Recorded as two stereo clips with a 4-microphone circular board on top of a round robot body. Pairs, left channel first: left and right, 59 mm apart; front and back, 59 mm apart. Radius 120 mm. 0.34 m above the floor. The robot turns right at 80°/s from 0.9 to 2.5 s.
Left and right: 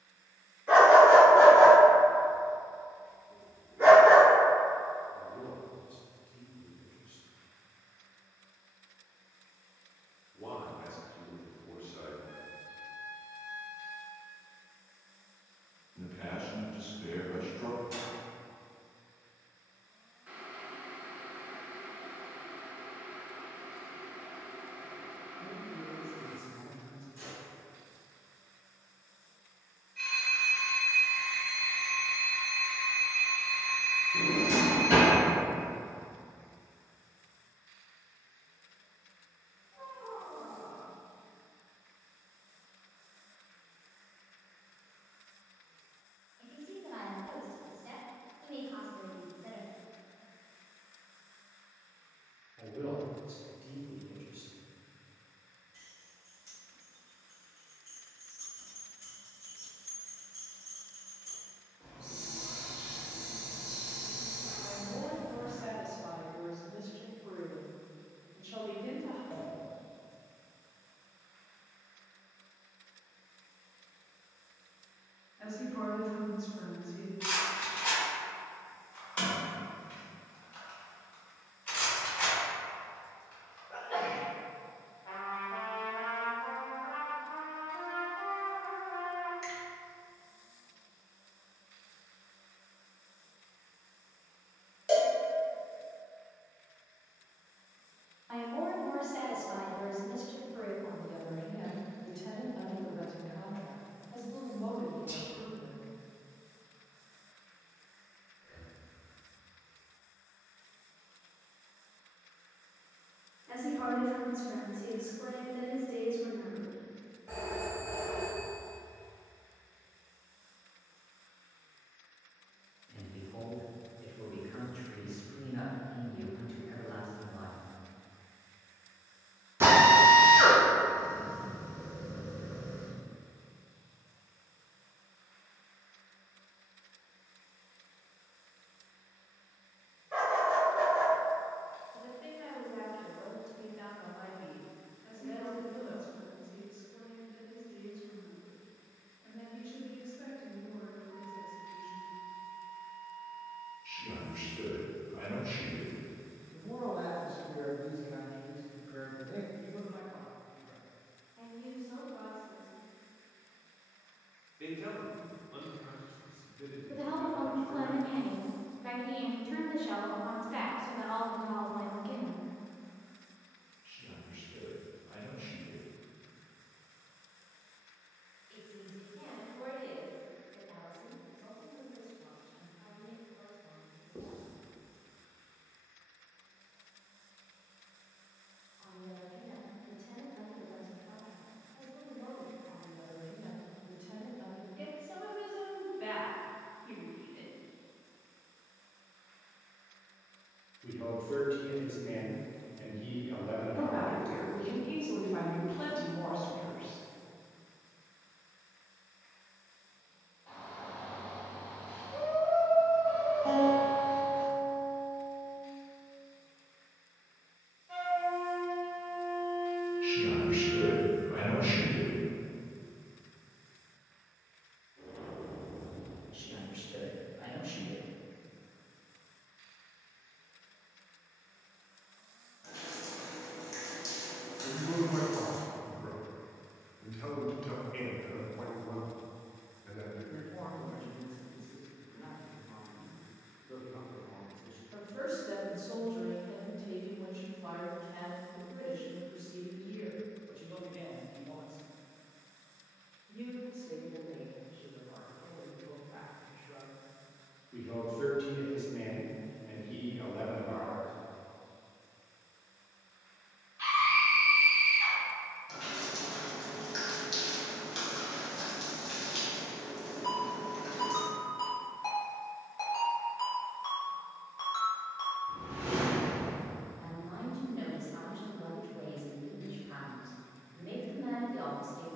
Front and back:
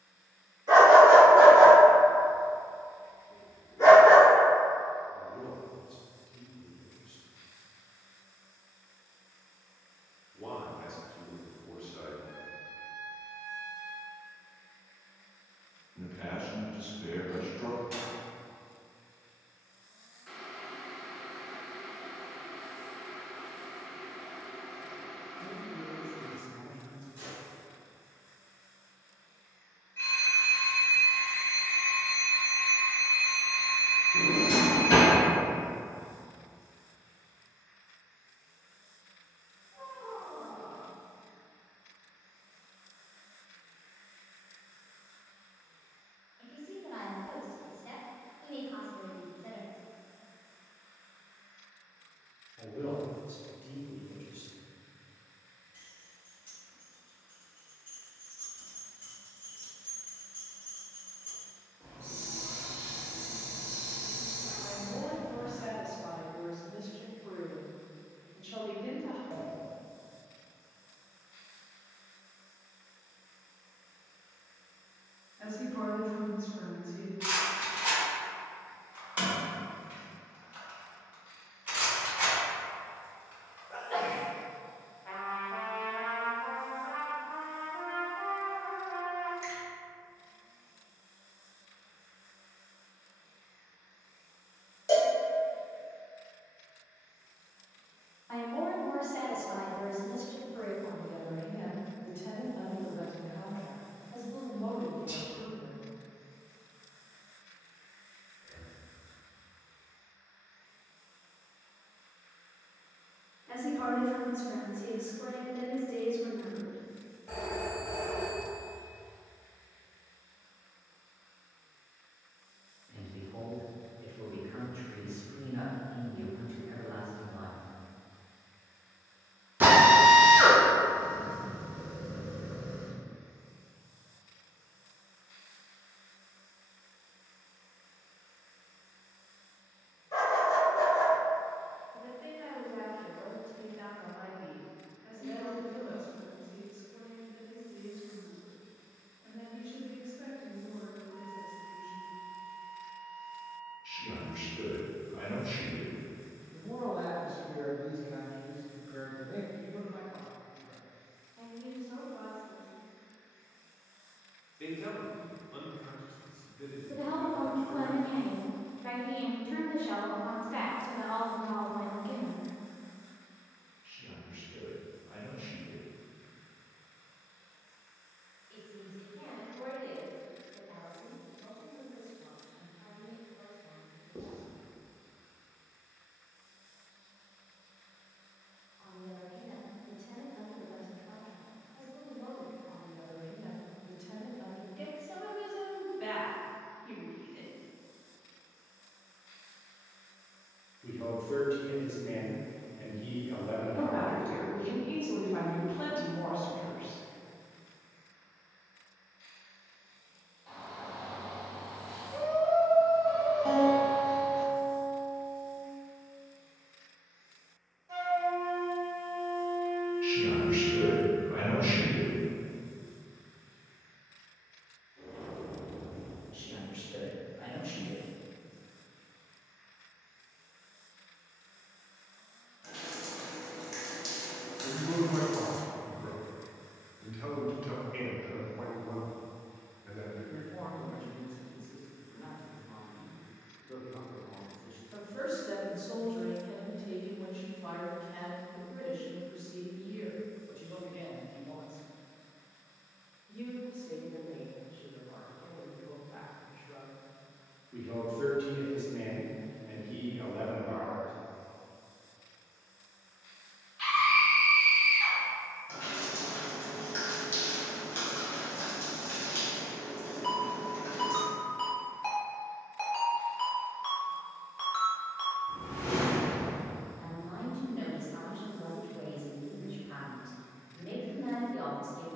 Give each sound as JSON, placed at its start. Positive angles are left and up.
{"t": 0.7, "sound": "a dog barking", "azimuth_deg": -160, "distance_m": 1.6}
{"t": 5.1, "sound": "a man speaking", "azimuth_deg": 60, "distance_m": 0.9}
{"t": 10.3, "sound": "a man speaking", "azimuth_deg": 70, "distance_m": 1.2}
{"t": 12.2, "sound": "a trumpet", "azimuth_deg": -40, "distance_m": 1.6}
{"t": 15.9, "sound": "a man speaking", "azimuth_deg": -160, "distance_m": 1.3}
{"t": 17.9, "sound": "a dropped coin", "azimuth_deg": -80, "distance_m": 1.9}
{"t": 20.3, "sound": "boiling", "azimuth_deg": -85, "distance_m": 0.6}
{"t": 25.4, "sound": "a man speaking", "azimuth_deg": 155, "distance_m": 1.6}
{"t": 27.2, "sound": "a gunshot", "azimuth_deg": 155, "distance_m": 1.8}
{"t": 30.0, "sound": "a phone ringing", "azimuth_deg": 5, "distance_m": 0.8}
{"t": 34.1, "sound": "a drawer", "azimuth_deg": -50, "distance_m": 1.8}
{"t": 39.7, "sound": "a squeak", "azimuth_deg": -40, "distance_m": 1.8}
{"t": 46.4, "sound": "a woman speaking", "azimuth_deg": -70, "distance_m": 2.0}
{"t": 52.6, "sound": "a man speaking", "azimuth_deg": -45, "distance_m": 1.1}
{"t": 55.7, "sound": "keys jangling", "azimuth_deg": -60, "distance_m": 1.4}
{"t": 61.8, "sound": "a hiss", "azimuth_deg": -160, "distance_m": 1.1}
{"t": 64.6, "sound": "a woman speaking", "azimuth_deg": -80, "distance_m": 1.4}
{"t": 69.3, "sound": "a pop", "azimuth_deg": 150, "distance_m": 0.6}
{"t": 75.4, "sound": "a woman speaking", "azimuth_deg": 180, "distance_m": 1.7}
{"t": 77.2, "sound": "a rattle", "azimuth_deg": 140, "distance_m": 1.4}
{"t": 83.7, "sound": "a sneeze", "azimuth_deg": 45, "distance_m": 0.8}
{"t": 85.0, "sound": "a trumpet", "azimuth_deg": 60, "distance_m": 0.6}
{"t": 89.4, "sound": "a finger snap", "azimuth_deg": 170, "distance_m": 1.3}
{"t": 94.9, "sound": "a cowbell", "azimuth_deg": -20, "distance_m": 0.8}
{"t": 98.3, "sound": "a woman speaking", "azimuth_deg": -30, "distance_m": 1.4}
{"t": 100.8, "sound": "a woman speaking", "azimuth_deg": 5, "distance_m": 1.0}
{"t": 105.1, "sound": "whispering", "azimuth_deg": -130, "distance_m": 1.1}
{"t": 108.4, "sound": "breathing", "azimuth_deg": 130, "distance_m": 0.9}
{"t": 113.5, "sound": "a woman speaking", "azimuth_deg": -45, "distance_m": 1.3}
{"t": 117.3, "sound": "a phone ringing", "azimuth_deg": -55, "distance_m": 1.9}
{"t": 122.9, "sound": "a man speaking", "azimuth_deg": 165, "distance_m": 1.3}
{"t": 129.6, "sound": "a drill", "azimuth_deg": -130, "distance_m": 0.8}
{"t": 140.1, "sound": "a dog barking", "azimuth_deg": -20, "distance_m": 0.8}
{"t": 141.9, "sound": "a woman speaking", "azimuth_deg": -165, "distance_m": 0.9}
{"t": 145.0, "sound": "a woman speaking", "azimuth_deg": 135, "distance_m": 1.4}
{"t": 151.1, "sound": "a flute", "azimuth_deg": 130, "distance_m": 0.5}
{"t": 153.8, "sound": "a man speaking", "azimuth_deg": -90, "distance_m": 1.8}
{"t": 156.5, "sound": "a man speaking", "azimuth_deg": -125, "distance_m": 1.1}
{"t": 159.5, "sound": "a man speaking", "azimuth_deg": -15, "distance_m": 0.9}
{"t": 161.4, "sound": "a woman speaking", "azimuth_deg": -125, "distance_m": 1.4}
{"t": 164.6, "sound": "a man speaking", "azimuth_deg": -50, "distance_m": 0.9}
{"t": 166.9, "sound": "a woman speaking", "azimuth_deg": -15, "distance_m": 0.9}
{"t": 173.8, "sound": "a man speaking", "azimuth_deg": -130, "distance_m": 1.2}
{"t": 178.5, "sound": "a woman speaking", "azimuth_deg": -20, "distance_m": 1.3}
{"t": 184.2, "sound": "writing", "azimuth_deg": -140, "distance_m": 0.6}
{"t": 188.8, "sound": "a woman speaking", "azimuth_deg": -70, "distance_m": 1.4}
{"t": 192.7, "sound": "a woman speaking", "azimuth_deg": -105, "distance_m": 0.8}
{"t": 194.8, "sound": "a woman speaking", "azimuth_deg": -95, "distance_m": 1.3}
{"t": 200.8, "sound": "a man speaking", "azimuth_deg": 35, "distance_m": 1.0}
{"t": 203.7, "sound": "a woman speaking", "azimuth_deg": 35, "distance_m": 1.0}
{"t": 210.5, "sound": "a shout", "azimuth_deg": 85, "distance_m": 1.1}
{"t": 213.4, "sound": "a guitar", "azimuth_deg": -70, "distance_m": 0.8}
{"t": 217.9, "sound": "a flute", "azimuth_deg": -165, "distance_m": 0.8}
{"t": 220.0, "sound": "a man speaking", "azimuth_deg": -135, "distance_m": 1.4}
{"t": 224.9, "sound": "an explosion", "azimuth_deg": -80, "distance_m": 1.7}
{"t": 226.3, "sound": "a man speaking", "azimuth_deg": -55, "distance_m": 1.6}
{"t": 232.6, "sound": "dripping", "azimuth_deg": 95, "distance_m": 1.0}
{"t": 234.6, "sound": "a man speaking", "azimuth_deg": 155, "distance_m": 0.9}
{"t": 240.1, "sound": "a man speaking", "azimuth_deg": 40, "distance_m": 0.8}
{"t": 244.9, "sound": "a woman speaking", "azimuth_deg": -75, "distance_m": 1.3}
{"t": 250.5, "sound": "a man speaking", "azimuth_deg": -35, "distance_m": 1.4}
{"t": 253.3, "sound": "a woman speaking", "azimuth_deg": -55, "distance_m": 1.1}
{"t": 257.7, "sound": "a man speaking", "azimuth_deg": 175, "distance_m": 0.9}
{"t": 263.8, "sound": "a scream", "azimuth_deg": -75, "distance_m": 2.0}
{"t": 265.7, "sound": "dripping", "azimuth_deg": -10, "distance_m": 1.3}
{"t": 270.2, "sound": "a ringtone", "azimuth_deg": 75, "distance_m": 0.7}
{"t": 275.5, "sound": "a whoosh", "azimuth_deg": -35, "distance_m": 0.9}
{"t": 276.9, "sound": "a woman speaking", "azimuth_deg": -75, "distance_m": 2.0}